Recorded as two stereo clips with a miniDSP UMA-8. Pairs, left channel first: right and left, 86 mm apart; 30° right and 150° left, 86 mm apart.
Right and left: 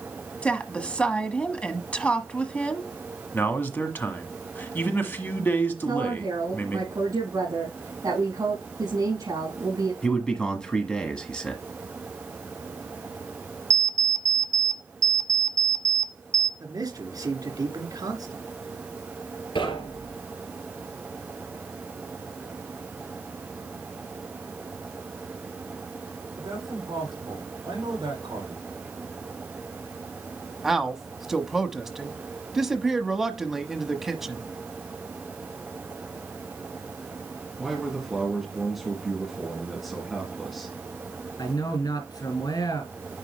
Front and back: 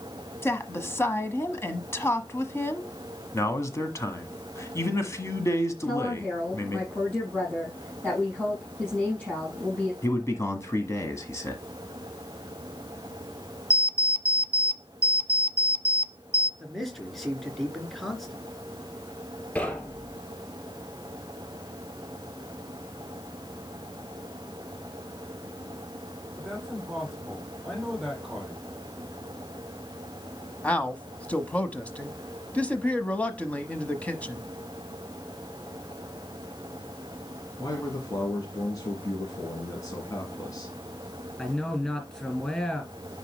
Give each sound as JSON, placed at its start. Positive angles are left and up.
{"t": 0.4, "sound": "a woman speaking", "azimuth_deg": -30, "distance_m": 1.2}
{"t": 3.3, "sound": "a man speaking", "azimuth_deg": -45, "distance_m": 1.5}
{"t": 5.8, "sound": "a woman speaking", "azimuth_deg": 45, "distance_m": 5.0}
{"t": 10.0, "sound": "a man speaking", "azimuth_deg": -20, "distance_m": 1.4}
{"t": 13.7, "sound": "an alarm clock", "azimuth_deg": 85, "distance_m": 0.9}
{"t": 16.6, "sound": "a man speaking", "azimuth_deg": 55, "distance_m": 2.5}
{"t": 19.6, "sound": "knocking", "azimuth_deg": -105, "distance_m": 3.0}
{"t": 26.4, "sound": "a man speaking", "azimuth_deg": 65, "distance_m": 6.5}
{"t": 30.6, "sound": "a man speaking", "azimuth_deg": 15, "distance_m": 1.0}
{"t": 37.6, "sound": "a man speaking", "azimuth_deg": 0, "distance_m": 2.0}
{"t": 41.4, "sound": "a man speaking", "azimuth_deg": -110, "distance_m": 2.5}